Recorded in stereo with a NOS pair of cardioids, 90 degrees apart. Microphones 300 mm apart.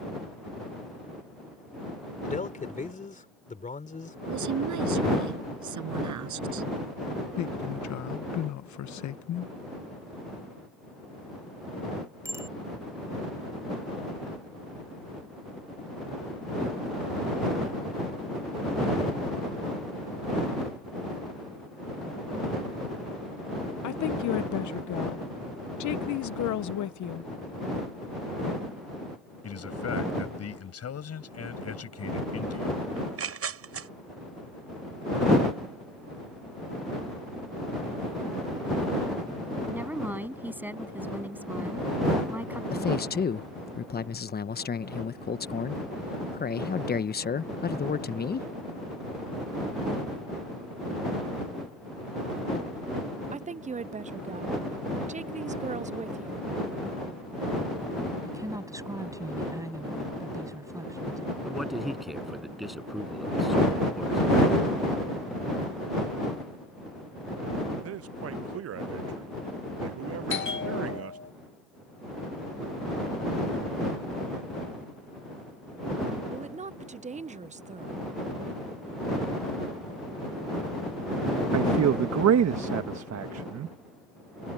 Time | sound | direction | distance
2.2 | a man speaking | 25° left | ?
4.3 | a woman speaking | 70° right | ?
7.4 | a man speaking | 65° left | ?
12.2 | a bicycle bell | 10° right | ?
23.8 | a woman speaking | 70° left | ?
29.4 | a man speaking | 55° left | ?
33.0 | tearing paper | 50° right | ?
39.7 | a woman speaking | 5° right | ?
42.7 | a man speaking | 30° left | ?
53.3 | a woman speaking | 25° right | ?
58.2 | a woman speaking | 10° right | ?
61.4 | a man speaking | straight ahead | ?
67.8 | a man speaking | 55° right | ?
70.3 | a bell | 40° left | ?
76.3 | a woman speaking | 25° right | ?
81.5 | a man speaking | 55° right | ?